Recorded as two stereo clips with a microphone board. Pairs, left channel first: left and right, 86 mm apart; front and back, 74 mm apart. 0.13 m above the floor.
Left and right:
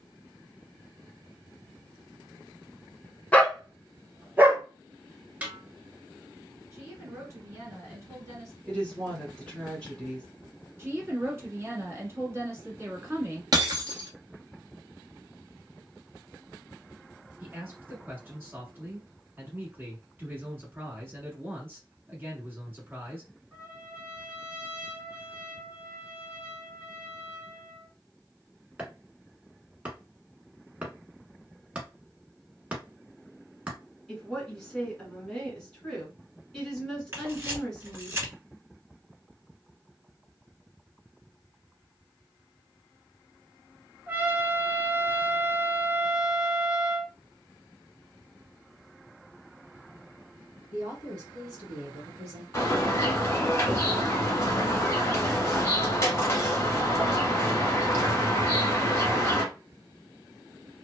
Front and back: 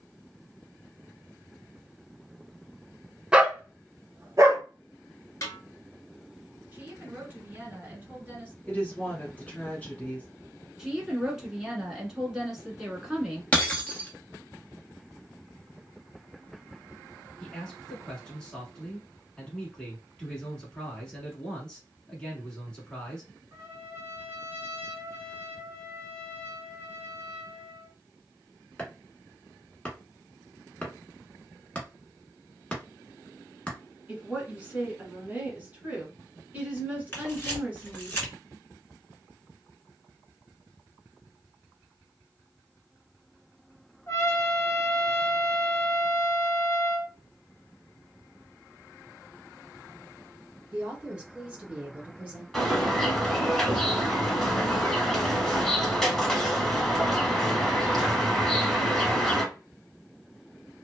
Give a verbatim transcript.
She even wrote to Vienna and told Dennis... It is one of the tragedies. She even wrote to Vienna and told Dennis that they were coming. He asked the question softly and meekly, to his own surprise, and at once, again to his own surprise, if what you say of Romain is true, it is most ungenerous in you. The author is pleased to be able to present...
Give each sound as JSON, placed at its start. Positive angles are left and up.
{"t": 3.3, "sound": "a dog barking", "azimuth_deg": 130, "distance_m": 0.5}
{"t": 5.4, "sound": "a snare drum", "azimuth_deg": -20, "distance_m": 1.1}
{"t": 6.7, "sound": "a woman speaking", "azimuth_deg": -120, "distance_m": 1.9}
{"t": 8.6, "sound": "a woman speaking", "azimuth_deg": 30, "distance_m": 1.3}
{"t": 10.8, "sound": "a woman speaking", "azimuth_deg": -105, "distance_m": 1.2}
{"t": 13.5, "sound": "breaking glass", "azimuth_deg": -65, "distance_m": 0.8}
{"t": 17.4, "sound": "a man speaking", "azimuth_deg": -65, "distance_m": 1.3}
{"t": 23.5, "sound": "a trumpet", "azimuth_deg": -165, "distance_m": 1.5}
{"t": 28.8, "sound": "chopping", "azimuth_deg": -45, "distance_m": 0.9}
{"t": 34.1, "sound": "a woman speaking", "azimuth_deg": 165, "distance_m": 1.4}
{"t": 37.1, "sound": "a camera shutter", "azimuth_deg": -50, "distance_m": 2.0}
{"t": 44.1, "sound": "a trumpet", "azimuth_deg": -35, "distance_m": 1.2}
{"t": 50.7, "sound": "a woman speaking", "azimuth_deg": -120, "distance_m": 1.8}
{"t": 52.5, "sound": "a bird", "azimuth_deg": 80, "distance_m": 1.0}